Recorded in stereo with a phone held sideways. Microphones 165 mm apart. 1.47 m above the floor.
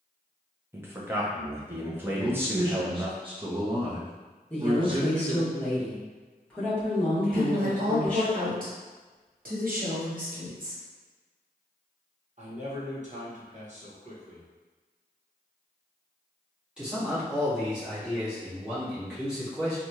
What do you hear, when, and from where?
0.7 s a man speaking: 15° right (ahead or behind), 0.9 m
2.1 s a man speaking: 30° right (ahead or behind), 1.0 m
4.5 s a woman speaking: 10° left (ahead or behind), 1.7 m
7.2 s a woman speaking: 60° right (ahead or behind), 1.1 m
12.4 s a man speaking: 45° right (ahead or behind), 1.2 m
16.8 s a man speaking: 5° right (ahead or behind), 1.7 m